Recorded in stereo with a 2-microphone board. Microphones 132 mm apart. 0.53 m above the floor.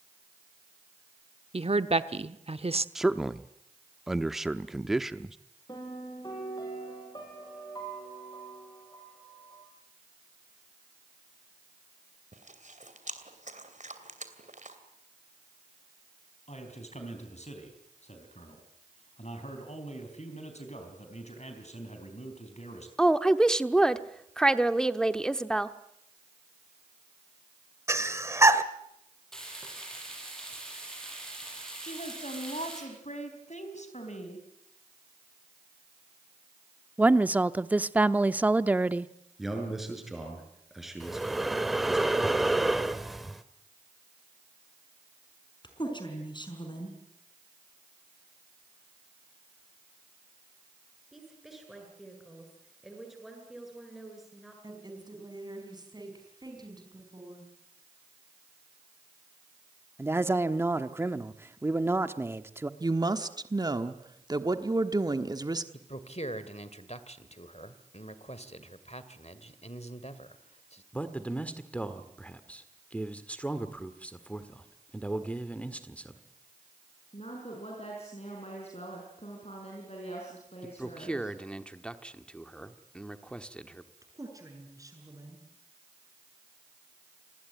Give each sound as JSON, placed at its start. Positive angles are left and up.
{"t": 1.5, "sound": "a woman speaking", "side_deg": -50, "distance_m": 1.0}
{"t": 3.0, "sound": "a man speaking", "side_deg": -5, "distance_m": 0.6}
{"t": 5.7, "sound": "a piano", "side_deg": 30, "distance_m": 5.5}
{"t": 12.3, "sound": "chewing", "side_deg": -70, "distance_m": 2.5}
{"t": 16.5, "sound": "a man speaking", "side_deg": 60, "distance_m": 3.5}
{"t": 23.0, "sound": "a woman speaking", "side_deg": 5, "distance_m": 1.1}
{"t": 27.9, "sound": "breathing", "side_deg": -20, "distance_m": 1.3}
{"t": 29.3, "sound": "frying", "side_deg": 5, "distance_m": 8.5}
{"t": 31.8, "sound": "a woman speaking", "side_deg": 60, "distance_m": 4.5}
{"t": 37.0, "sound": "a woman speaking", "side_deg": -10, "distance_m": 0.7}
{"t": 39.4, "sound": "a man speaking", "side_deg": 0, "distance_m": 6.5}
{"t": 41.0, "sound": "breathing", "side_deg": 0, "distance_m": 1.1}
{"t": 45.6, "sound": "a woman speaking", "side_deg": 35, "distance_m": 5.0}
{"t": 51.1, "sound": "a woman speaking", "side_deg": 0, "distance_m": 8.0}
{"t": 54.6, "sound": "a woman speaking", "side_deg": -30, "distance_m": 5.5}
{"t": 60.0, "sound": "a man speaking", "side_deg": -20, "distance_m": 1.1}
{"t": 62.8, "sound": "a woman speaking", "side_deg": -30, "distance_m": 1.2}
{"t": 65.7, "sound": "a man speaking", "side_deg": 55, "distance_m": 1.9}
{"t": 70.9, "sound": "a man speaking", "side_deg": 10, "distance_m": 1.7}
{"t": 77.1, "sound": "a woman speaking", "side_deg": 55, "distance_m": 5.5}
{"t": 80.6, "sound": "a man speaking", "side_deg": 5, "distance_m": 1.4}
{"t": 84.0, "sound": "a woman speaking", "side_deg": -25, "distance_m": 7.0}